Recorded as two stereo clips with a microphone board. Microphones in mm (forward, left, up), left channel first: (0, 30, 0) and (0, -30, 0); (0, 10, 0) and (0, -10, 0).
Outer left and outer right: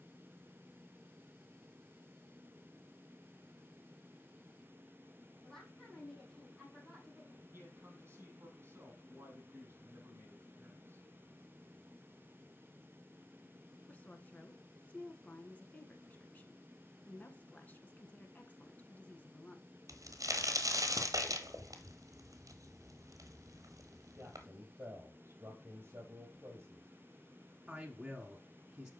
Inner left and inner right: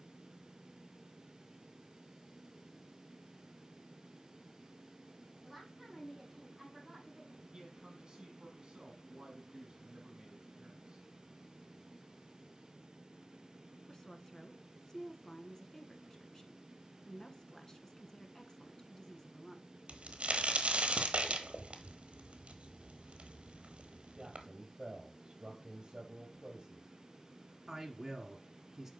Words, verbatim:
Last time I made a tent, I forgot to get it. He had come to see for himself why the priest had never made his appearance. For sore throat, snail slime was a favorite prescription, and mouse flesh was considered excellent for disease of the lung. Jackson fell, struck in several places. I will. He's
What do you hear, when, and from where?
5.4 s a woman speaking: 10° left (ahead or behind), 6 m
7.5 s a man speaking: 40° right (ahead or behind), 4.5 m
13.9 s a woman speaking: 30° left (ahead or behind), 1.2 m
19.9 s a crack: 75° right (ahead or behind), 1.0 m
24.2 s a man speaking: 40° right (ahead or behind), 3 m
27.7 s a man speaking: 15° right (ahead or behind), 1.2 m